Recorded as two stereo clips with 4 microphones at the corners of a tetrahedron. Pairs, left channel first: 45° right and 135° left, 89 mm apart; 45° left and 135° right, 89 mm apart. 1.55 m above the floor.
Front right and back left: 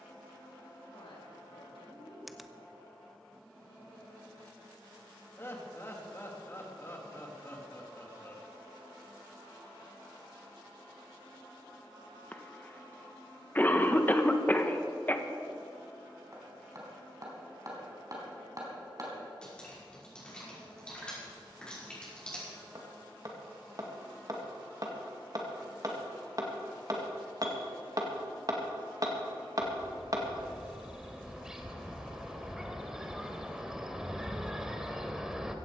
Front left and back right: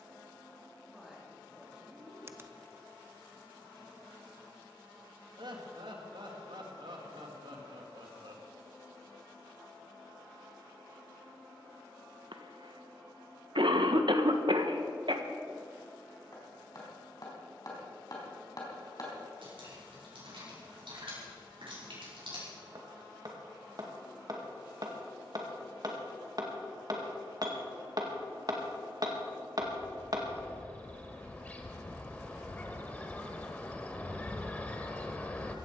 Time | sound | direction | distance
0.9 | a woman speaking | 50° right | 4 m
2.3 | a finger snap | 135° right | 0.7 m
5.4 | laughter | 105° right | 2.5 m
12.3 | a cough | 115° right | 1.4 m
16.3 | hammering | 85° left | 4 m
19.4 | dripping | 125° right | 5.5 m
22.8 | hammering | 175° right | 2 m
29.6 | a bird | 60° left | 1.3 m